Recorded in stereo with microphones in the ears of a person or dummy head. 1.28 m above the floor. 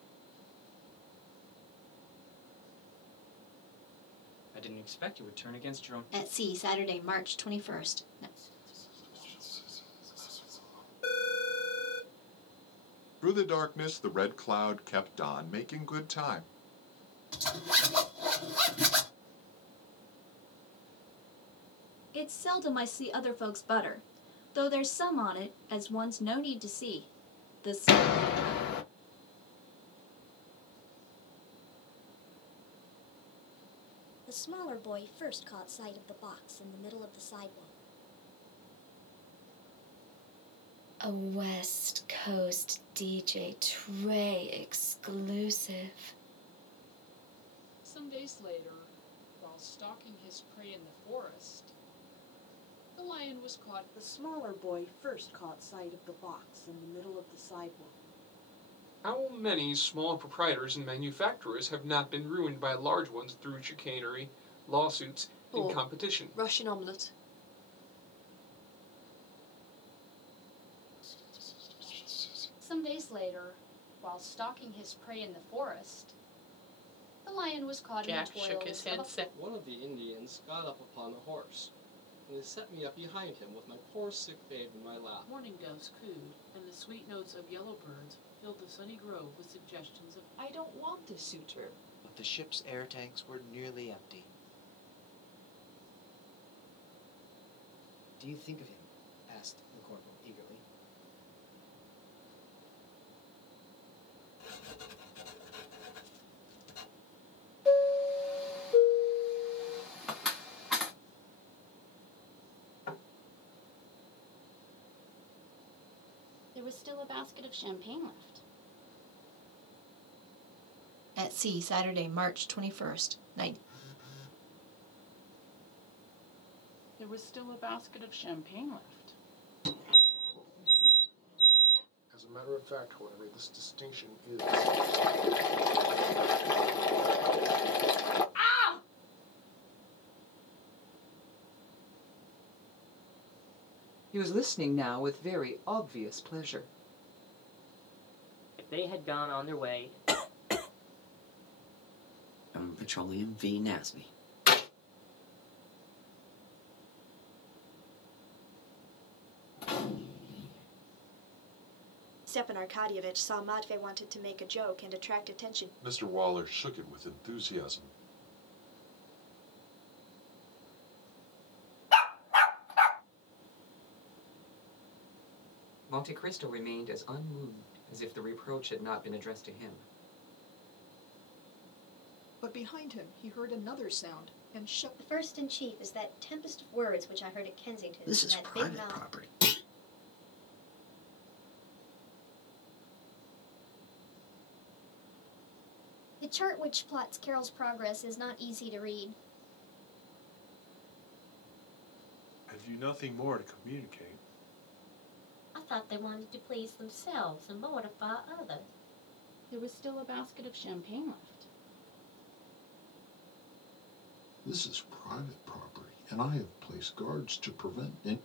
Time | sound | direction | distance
4.5 | a man speaking | 60° left (ahead or behind) | 1.0 m
6.1 | a woman speaking | 60° left (ahead or behind) | 1.0 m
8.4 | whispering | 75° left (ahead or behind) | 0.9 m
11.0 | a phone ringing | 50° left (ahead or behind) | 1.3 m
13.2 | a man speaking | 55° left (ahead or behind) | 0.6 m
17.3 | a zipper | centre (ahead or behind) | 0.8 m
22.1 | a woman speaking | 70° left (ahead or behind) | 0.8 m
27.9 | a door slam | 60° left (ahead or behind) | 0.6 m
34.3 | a woman speaking | 30° left (ahead or behind) | 0.6 m
41.0 | a woman speaking | 45° right (ahead or behind) | 0.8 m
47.9 | a woman speaking | 50° left (ahead or behind) | 1.3 m
54.0 | a woman speaking | 15° left (ahead or behind) | 0.7 m
59.0 | a man speaking | 5° right (ahead or behind) | 0.9 m
65.5 | a woman speaking | 15° left (ahead or behind) | 0.7 m
71.0 | whispering | 30° left (ahead or behind) | 0.6 m
72.6 | a woman speaking | 5° left (ahead or behind) | 1.0 m
78.0 | a woman speaking | 5° right (ahead or behind) | 0.8 m
79.3 | a man speaking | 35° right (ahead or behind) | 0.6 m
85.3 | a woman speaking | 70° left (ahead or behind) | 1.2 m
90.4 | a woman speaking | 30° right (ahead or behind) | 0.7 m
92.0 | a man speaking | 25° left (ahead or behind) | 0.7 m
98.2 | a man speaking | 45° left (ahead or behind) | 1.3 m
104.4 | writing | 65° left (ahead or behind) | 0.9 m
107.7 | a chime | 5° left (ahead or behind) | 0.6 m
112.9 | knocking | 50° left (ahead or behind) | 1.2 m
116.5 | a woman speaking | 25° right (ahead or behind) | 0.6 m
121.2 | a woman speaking | 80° right | 0.6 m
123.7 | a phone buzzing | 65° left (ahead or behind) | 1.1 m
127.0 | a woman speaking | 15° left (ahead or behind) | 0.7 m
129.7 | a fire alarm | 30° right (ahead or behind) | 1.3 m
132.1 | a man speaking | 20° right (ahead or behind) | 0.7 m
134.4 | boiling | 20° left (ahead or behind) | 0.7 m
138.3 | a shout | 65° left (ahead or behind) | 1.1 m
144.1 | a woman speaking | 10° right (ahead or behind) | 0.5 m
148.6 | a man speaking | 15° left (ahead or behind) | 0.7 m
150.1 | a cough | centre (ahead or behind) | 1.0 m
152.5 | a man speaking | 70° left (ahead or behind) | 0.9 m
154.5 | a clap | 45° left (ahead or behind) | 0.9 m
159.6 | a gunshot | 30° left (ahead or behind) | 0.6 m
162.3 | a woman speaking | 60° right (ahead or behind) | 0.5 m
165.8 | a man speaking | 25° right (ahead or behind) | 0.8 m
171.9 | a dog barking | 35° left (ahead or behind) | 1.5 m
175.9 | a man speaking | 55° left (ahead or behind) | 1.4 m
182.4 | a woman speaking | 45° left (ahead or behind) | 0.7 m
185.0 | a woman speaking | 35° left (ahead or behind) | 1.1 m
188.1 | a man speaking | 5° left (ahead or behind) | 0.8 m
189.4 | a clunk | 20° left (ahead or behind) | 0.8 m
196.2 | a woman speaking | 80° left | 0.7 m
202.5 | a man speaking | 75° left (ahead or behind) | 0.9 m
205.5 | a woman speaking | 65° left (ahead or behind) | 1.4 m
209.5 | a woman speaking | 45° right (ahead or behind) | 0.7 m
214.4 | a man speaking | 70° left (ahead or behind) | 1.4 m